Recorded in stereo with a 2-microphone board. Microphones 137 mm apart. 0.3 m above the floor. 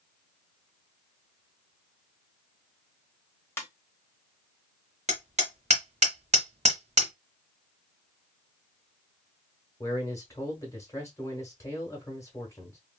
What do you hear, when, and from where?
3.6 s a ringtone: 15° left (ahead or behind), 1.0 m
5.1 s hammering: 55° right (ahead or behind), 0.9 m
9.8 s a man speaking: 20° left (ahead or behind), 0.9 m